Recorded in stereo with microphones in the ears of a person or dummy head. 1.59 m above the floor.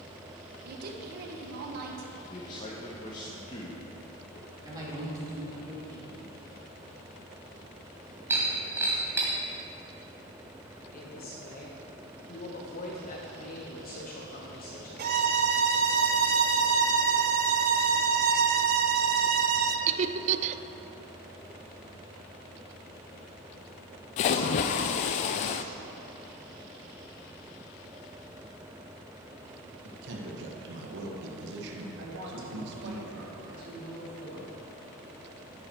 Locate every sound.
0.7 s a woman speaking: 55° right (ahead or behind), 1.3 m
2.3 s a man speaking: 25° left (ahead or behind), 1.3 m
4.6 s a man speaking: 20° right (ahead or behind), 3.5 m
8.3 s breaking glass: 15° right (ahead or behind), 2 m
10.9 s a woman speaking: 50° left (ahead or behind), 1.9 m
15.0 s a violin: 45° right (ahead or behind), 0.7 m
19.9 s laughter: 40° right (ahead or behind), 0.6 m
24.2 s a splash: 40° left (ahead or behind), 0.5 m
29.8 s a man speaking: 65° right (ahead or behind), 1.5 m
32.0 s a woman speaking: 75° right (ahead or behind), 3 m